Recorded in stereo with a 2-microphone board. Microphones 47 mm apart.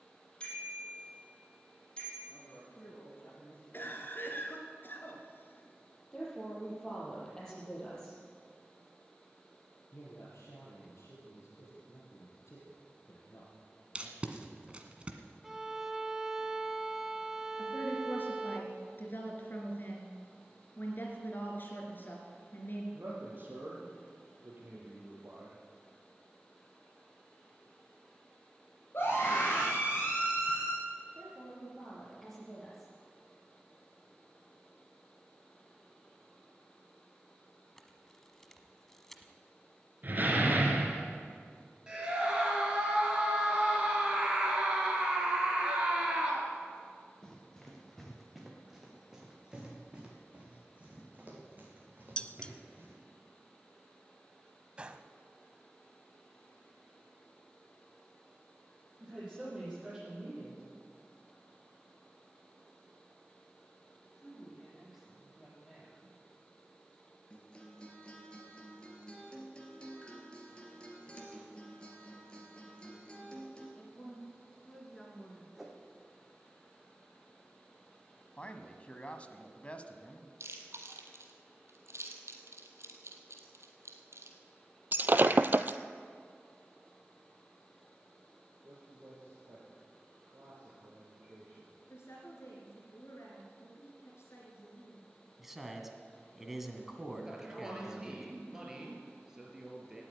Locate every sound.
0.4 s a bicycle bell: 20° left (ahead or behind), 5 m
2.3 s a man speaking: 50° left (ahead or behind), 8 m
3.7 s a cough: 45° left (ahead or behind), 3 m
6.1 s a woman speaking: 15° left (ahead or behind), 6 m
9.9 s a man speaking: 75° left (ahead or behind), 4 m
13.9 s tape being pulled: 25° right (ahead or behind), 1.5 m
15.4 s a violin: 10° right (ahead or behind), 0.8 m
17.6 s a woman speaking: 45° left (ahead or behind), 3.5 m
22.9 s a man speaking: 40° right (ahead or behind), 6 m
28.9 s a scream: 50° left (ahead or behind), 3.5 m
31.1 s a woman speaking: 5° left (ahead or behind), 5 m
37.8 s a camera shutter: 5° left (ahead or behind), 1.4 m
40.0 s a door slam: 40° right (ahead or behind), 3 m
41.9 s a scream: 20° right (ahead or behind), 4.5 m
47.2 s running footsteps: 10° left (ahead or behind), 4 m; by 53.0 s 45° right (ahead or behind), 6.5 m
52.2 s dishes clattering: 25° left (ahead or behind), 0.7 m
54.8 s a gunshot: 25° right (ahead or behind), 0.8 m
59.0 s a woman speaking: 15° right (ahead or behind), 7.5 m
64.2 s a woman speaking: 5° left (ahead or behind), 9 m
67.3 s a guitar: 20° left (ahead or behind), 3 m
73.8 s a woman speaking: 5° left (ahead or behind), 3 m
75.5 s a whoosh: 5° right (ahead or behind), 3 m
78.4 s a man speaking: 25° left (ahead or behind), 1.2 m
80.4 s chewing: 70° right (ahead or behind), 1.8 m
84.9 s breaking glass: 45° right (ahead or behind), 0.7 m
88.6 s a man speaking: 45° right (ahead or behind), 5 m
91.9 s a woman speaking: 65° left (ahead or behind), 3 m
95.4 s a man speaking: 5° right (ahead or behind), 2 m
97.2 s a man speaking: 10° right (ahead or behind), 4 m